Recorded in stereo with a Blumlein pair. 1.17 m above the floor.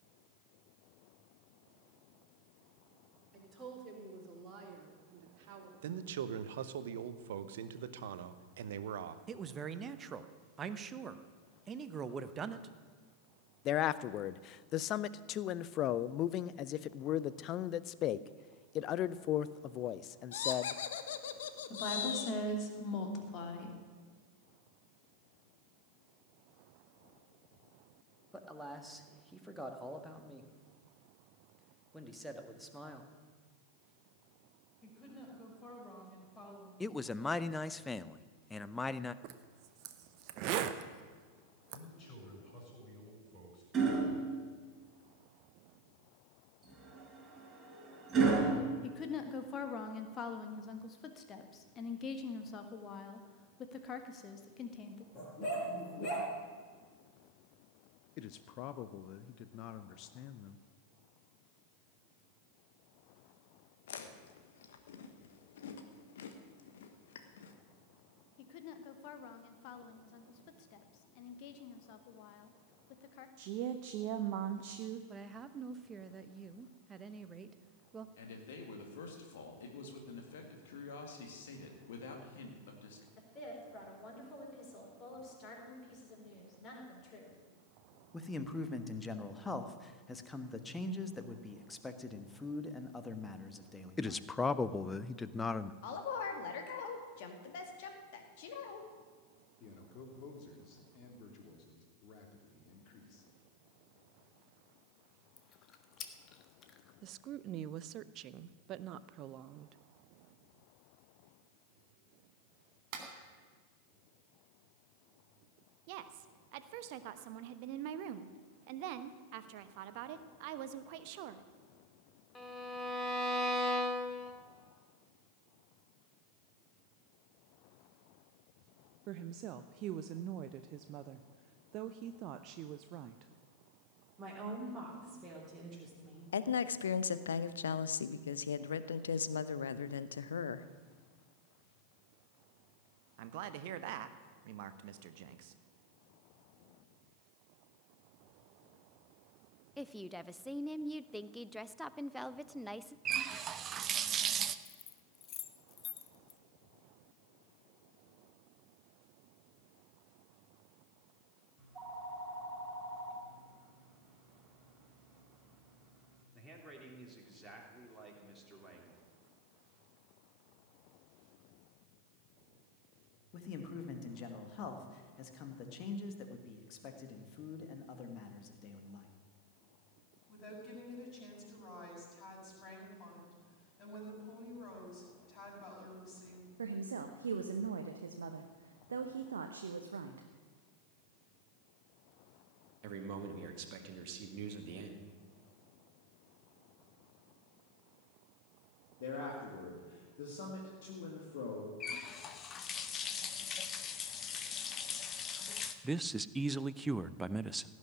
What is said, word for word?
I told him he was a liar and a coward. Then the children hustled the old folks into the tonneau, and they were off. It was very natural, I'm sure. Any girl would have done it. Thereafterward, the summit to and fro, moving as if it were the tongue that spake, it uttered forth a voice and said, The Bible says, multiply. But alas, he forgot all about me. Wendy said it with a smile. We could not go far wrong in following. It was a mighty nice family, and a mighty nice... Go far wrong in following his uncle's footsteps and engaging himself a while with the carcasses that contained the... It is probable that he did not understand them. He could not go far wrong in following his uncle's footsteps and engaging himself a while with the carcasses... Gia, Gia, Manchu. But I have no fear that you, at any rate, Well, and if they were the first to fall, it was with an effective curiosity sated, without a hint of discord. The fifth brought a wonderful epistle full of startling pieces of news, none of them true. With the improvement in general health has come the changes that would be expected in food and other matters of daily life. It is probable that he did not... All aboard, let her go. Jump the best jump that you know. The composers and virtuosos rapidly increase. The scrutiny was searching, but not prolonged. Yes, at first I thought someone had been in my room, and then, after I thought about it, I wasn't quite sure. For himself, he was annoyed at his mother, though he thought she was right. My own thoughts failed to interest me. Edna experienced a pang of jealousy because he had written to his mother rather than to her. I'm glad to hear that, remarked Mister Jenks. If you'd ever seen him, you'd think he'd dressed up in velvet and nice and... Is exactly like Mister Lang. With the improvement in general health has come the changes that would be expected in food and other matters of daily life. Without giving it a chance to rise, Tad sprang upon it, and when the pony rose, Tad Butler was saying... For himself, he was annoyed at his mother, though he thought she was right. Every moment we are expecting to receive news of the end. Thereafterward, the summit to and fro. This is easily cured by medicine.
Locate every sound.
3.3 s a woman speaking: 10° right, 5 m; by 5.7 s 50° right, 3 m
5.8 s a man speaking: 60° right, 0.9 m
9.3 s a man speaking: 25° right, 0.9 m
13.7 s a man speaking: 35° left, 0.5 m
20.3 s laughter: 60° left, 1.2 m
21.7 s a woman speaking: 35° left, 2.5 m
28.3 s a man speaking: straight ahead, 1.6 m
34.8 s a woman speaking: 15° left, 4.5 m
36.8 s a man speaking: 10° left, 0.6 m
39.2 s a zipper: 40° right, 0.9 m
41.7 s a man speaking: 30° left, 6.5 m
43.7 s hammering: 25° right, 5.5 m
48.8 s a woman speaking: 25° left, 1.5 m
55.1 s a dog barking: 30° left, 5.5 m
58.2 s a man speaking: 40° left, 0.6 m
63.9 s chewing: 60° left, 1.2 m
68.4 s a woman speaking: 45° left, 1.4 m
73.4 s a woman speaking: 45° right, 0.8 m
75.1 s a woman speaking: 20° right, 1.1 m
78.2 s a man speaking: 60° left, 2 m
83.2 s a woman speaking: 30° left, 5 m
88.1 s a man speaking: 10° left, 1.3 m
94.0 s a man speaking: 15° left, 0.6 m
95.8 s a woman speaking: 50° left, 2.5 m
99.6 s a man speaking: 35° left, 3 m
105.4 s chewing: 30° left, 1.4 m
107.0 s a woman speaking: 35° right, 0.6 m
112.9 s a clap: 40° right, 3.5 m
115.9 s a woman speaking: 45° right, 1.0 m
122.3 s a violin: 10° left, 1.8 m
129.1 s a woman speaking: 40° right, 0.6 m
134.2 s a woman speaking: 15° right, 4 m
136.3 s a woman speaking: 65° left, 0.6 m
143.2 s a man speaking: 50° right, 0.8 m
149.8 s a woman speaking: straight ahead, 0.5 m
153.1 s a running tap: 25° right, 0.6 m
154.7 s keys jangling: 35° left, 0.7 m
161.6 s a phone ringing: 15° right, 5.5 m
166.3 s a man speaking: straight ahead, 3 m
173.3 s a man speaking: 40° left, 2.0 m
180.3 s a woman speaking: 30° left, 6.5 m
186.6 s a woman speaking: 70° right, 0.8 m
192.8 s a man speaking: 45° right, 1.6 m
199.0 s a man speaking: 55° left, 2 m
201.8 s a running tap: 25° left, 1.0 m
205.8 s a man speaking: 5° right, 0.5 m